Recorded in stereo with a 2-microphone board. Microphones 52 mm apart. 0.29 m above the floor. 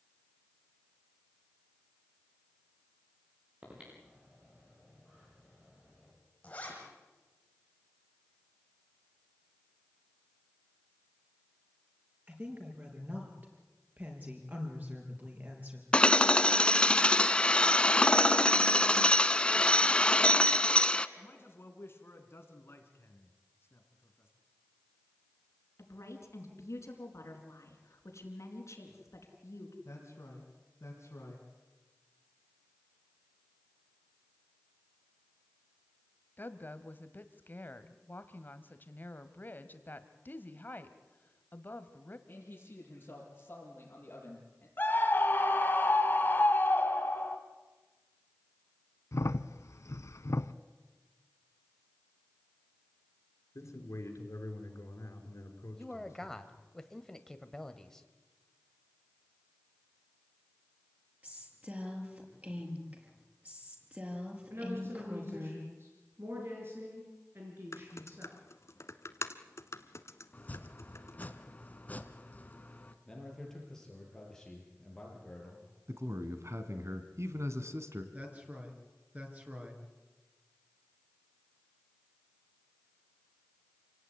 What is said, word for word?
I think I'd rather not, Pansy unreservedly answered. You might as well wish for a dozen light cannons, snapped the professor. A bright and beautiful butterfly, which many chase but few. That's right, that's right. Gub-Gub was a bit scared, walking on such a narrow bridge at that dizzy height above the river. And he seated himself solemnly on the oven. And Vincent waited till everyone had gone out and then approached. You are a god with infinite capabilities. Stealth Incorporated. Stealth Incorporated. More dancing, and Geesh himself. Then Arthur took the sword by the sheath and by the girdle. The glory of having her, even as a sister. That's right, that's right.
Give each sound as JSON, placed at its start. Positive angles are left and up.
{"t": 3.6, "sound": "breathing", "side_deg": -20, "distance_m": 9.0}
{"t": 6.4, "sound": "a zipper", "side_deg": 25, "distance_m": 7.0}
{"t": 12.3, "sound": "a woman speaking", "side_deg": -35, "distance_m": 5.0}
{"t": 15.9, "sound": "hammering", "side_deg": 20, "distance_m": 0.6}
{"t": 21.2, "sound": "a man speaking", "side_deg": 50, "distance_m": 3.5}
{"t": 25.8, "sound": "a woman speaking", "side_deg": 70, "distance_m": 4.5}
{"t": 29.9, "sound": "a man speaking", "side_deg": 65, "distance_m": 4.0}
{"t": 36.4, "sound": "a woman speaking", "side_deg": 40, "distance_m": 1.4}
{"t": 42.3, "sound": "a man speaking", "side_deg": 40, "distance_m": 6.0}
{"t": 44.8, "sound": "a scream", "side_deg": 40, "distance_m": 1.7}
{"t": 49.1, "sound": "a crack", "side_deg": 75, "distance_m": 0.7}
{"t": 53.5, "sound": "a man speaking", "side_deg": 75, "distance_m": 4.0}
{"t": 55.8, "sound": "a man speaking", "side_deg": 10, "distance_m": 1.4}
{"t": 61.2, "sound": "a woman speaking", "side_deg": -30, "distance_m": 5.0}
{"t": 64.5, "sound": "a woman speaking", "side_deg": -50, "distance_m": 5.5}
{"t": 67.7, "sound": "typing on a keyboard", "side_deg": 70, "distance_m": 1.2}
{"t": 70.3, "sound": "chopping", "side_deg": 30, "distance_m": 1.4}
{"t": 73.0, "sound": "a man speaking", "side_deg": 10, "distance_m": 6.0}
{"t": 75.9, "sound": "a man speaking", "side_deg": -65, "distance_m": 2.0}
{"t": 78.1, "sound": "a man speaking", "side_deg": -30, "distance_m": 3.5}